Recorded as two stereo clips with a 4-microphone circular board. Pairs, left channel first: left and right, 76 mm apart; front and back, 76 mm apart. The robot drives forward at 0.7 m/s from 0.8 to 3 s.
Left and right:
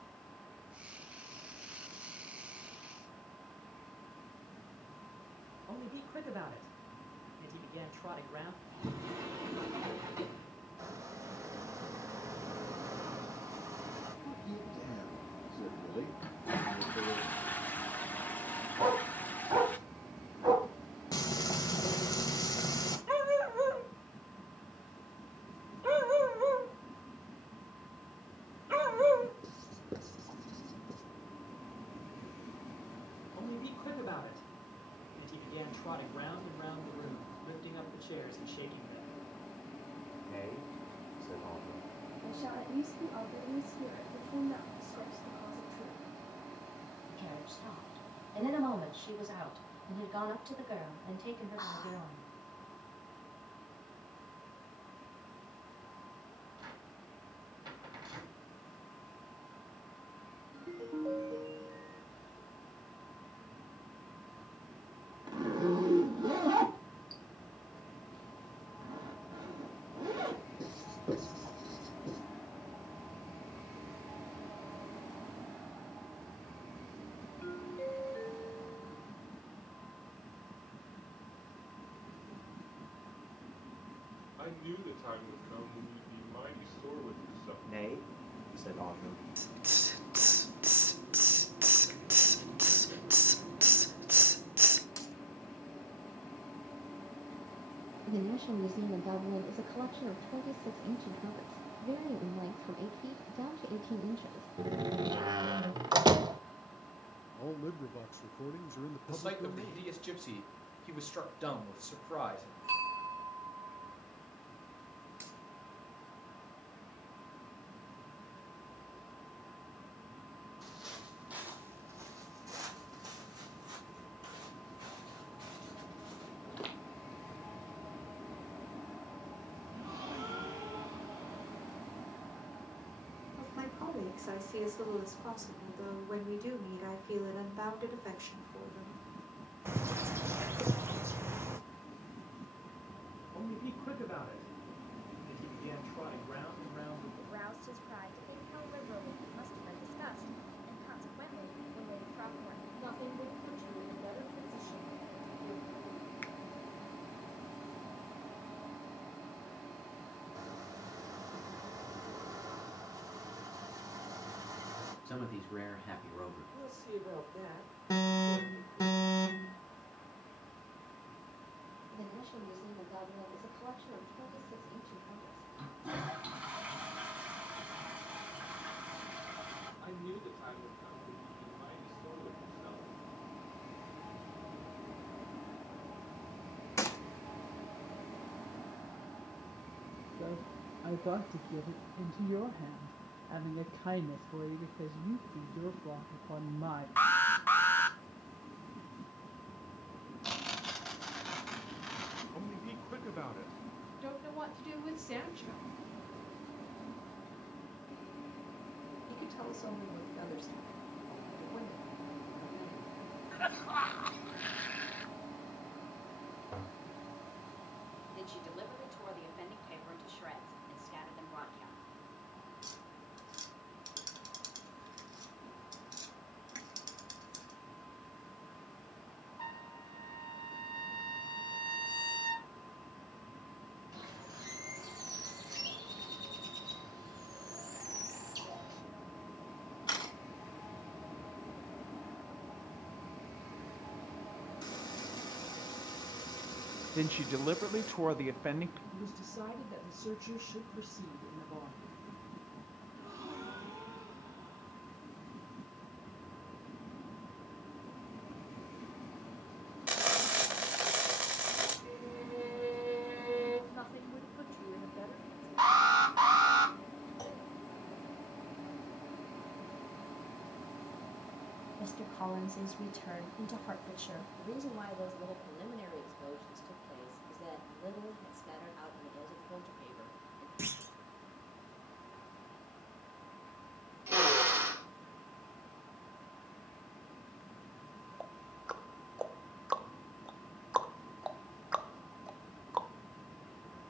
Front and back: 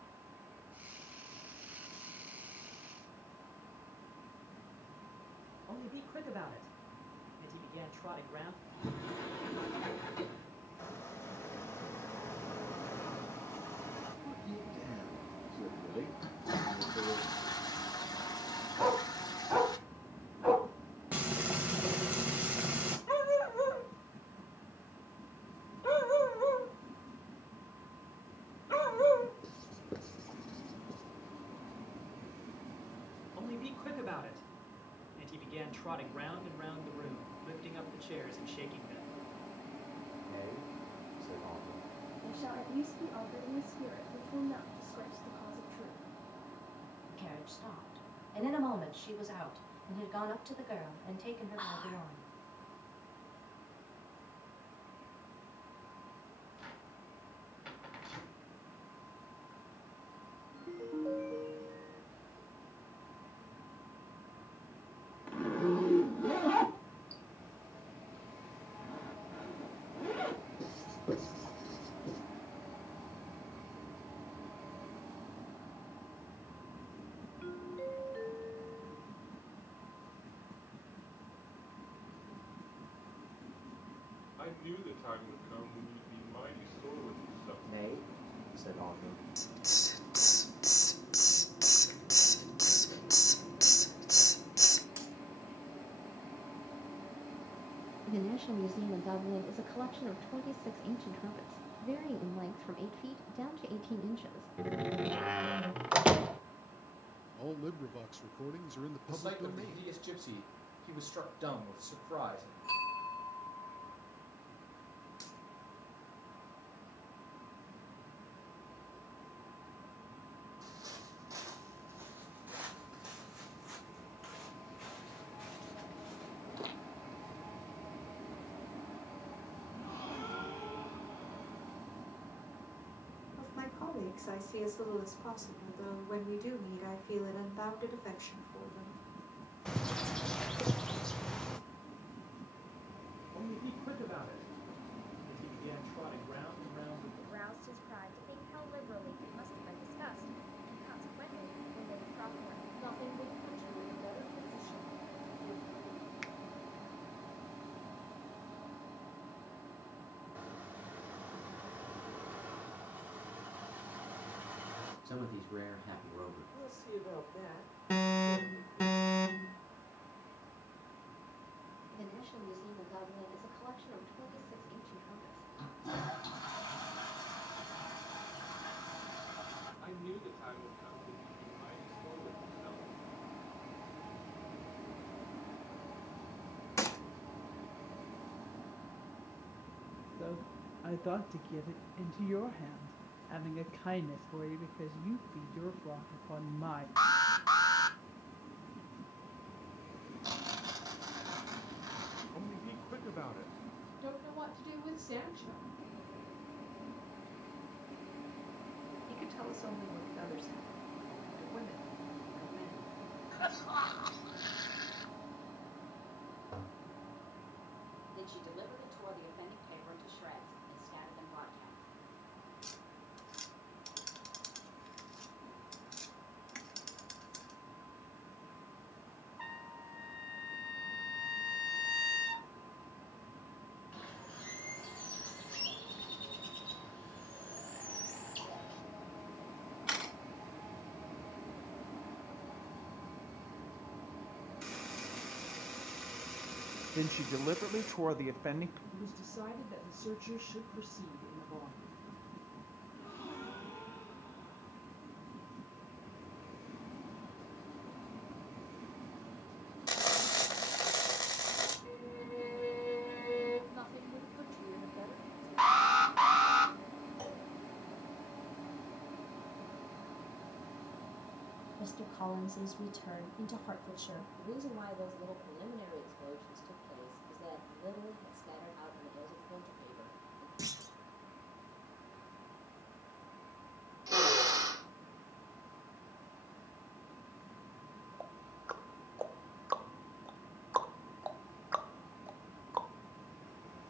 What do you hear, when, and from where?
5.7 s a man speaking: 135° right, 1.4 m
8.6 s a sliding door: 50° right, 5 m
10.8 s a squeak: 50° right, 0.7 m
14.2 s a man speaking: 105° left, 2.0 m
16.2 s a toilet flushing: 25° left, 0.7 m
18.8 s a dog barking: 105° right, 3.5 m
21.1 s frying: 110° left, 1.7 m
23.1 s a dog barking: 40° right, 1.8 m
29.4 s writing: 75° right, 1.2 m
33.4 s a man speaking: 95° left, 2.5 m
40.2 s a man speaking: 165° left, 3 m
42.2 s a woman speaking: 120° right, 2.5 m
47.1 s a woman speaking: 90° right, 5 m
51.6 s whispering: 65° left, 0.5 m
56.6 s a cupboard door: 100° right, 4 m
60.5 s a ringtone: 120° right, 1.8 m
65.3 s a zipper: 70° right, 1.4 m
70.6 s writing: 75° right, 4.5 m
77.4 s a doorbell: 50° left, 1.0 m
84.4 s a man speaking: 65° right, 4 m
87.6 s a man speaking: 165° right, 2 m
89.4 s a hiss: 35° right, 0.5 m
95.0 s a dropped coin: 130° left, 1.9 m
98.1 s a woman speaking: 100° right, 0.8 m
104.6 s a door slam: 110° right, 0.5 m
107.3 s a man speaking: 95° left, 0.6 m
109.1 s a man speaking: 170° left, 2 m
112.6 s a bell: 50° right, 4 m
115.2 s a dropped coin: 35° right, 3.5 m
120.6 s footsteps: straight behind, 2.0 m; by 126.3 s 80° right, 5 m
126.5 s footsteps: 160° left, 2 m
129.7 s a gasp: 55° right, 2.5 m
133.4 s a woman speaking: 45° right, 3.5 m
139.7 s a bird: 75° right, 0.6 m
143.3 s a man speaking: 155° left, 2.0 m
147.2 s a woman speaking: 135° right, 0.9 m
152.8 s a woman speaking: 55° right, 4.5 m
156.2 s a finger snap: 90° left, 0.5 m
160.3 s a squeak: 120° right, 1.1 m
165.1 s a man speaking: 160° left, 2.0 m
166.5 s a man speaking: 50° right, 3.5 m
167.9 s an alarm: 70° left, 1.7 m
171.9 s a woman speaking: 85° right, 4 m
175.6 s a toilet flushing: 20° right, 2.5 m
179.8 s a man speaking: 80° right, 5 m
186.8 s a gunshot: 45° left, 1.0 m
190.2 s a woman speaking: 85° right, 0.6 m
197.0 s an alarm: 30° left, 0.6 m
200.2 s tearing paper: 175° left, 1.2 m
202.3 s a man speaking: 10° left, 0.8 m
204.0 s a woman speaking: 170° right, 1.4 m
209.1 s a woman speaking: 105° left, 1.9 m
213.3 s a cough: 20° left, 0.9 m
216.5 s a toilet flushing: 150° right, 1.2 m
218.2 s a woman speaking: 175° left, 3 m
222.6 s tapping: 80° right, 1.2 m
229.4 s a trumpet: 100° left, 2.5 m
233.9 s a bird: 70° right, 2.5 m
239.9 s a camera shutter: 100° left, 2.5 m
244.6 s a buzzer: 80° left, 1.5 m
246.9 s a woman speaking: 150° right, 0.6 m
248.9 s a woman speaking: 130° right, 1.8 m
252.9 s a gasp: 55° right, 1.0 m
259.9 s frying: 25° right, 2 m
261.9 s a violin: 40° right, 0.9 m
263.7 s a woman speaking: 150° left, 1.3 m
265.6 s an alarm: 100° right, 2 m
267.2 s a clunk: 125° left, 2.5 m
271.8 s a woman speaking: 15° left, 1.5 m
274.4 s a woman speaking: 175° right, 2.5 m
280.6 s a clunk: 150° right, 0.5 m
284.1 s a drill: 145° right, 1.6 m
288.2 s ticking: 150° right, 0.5 m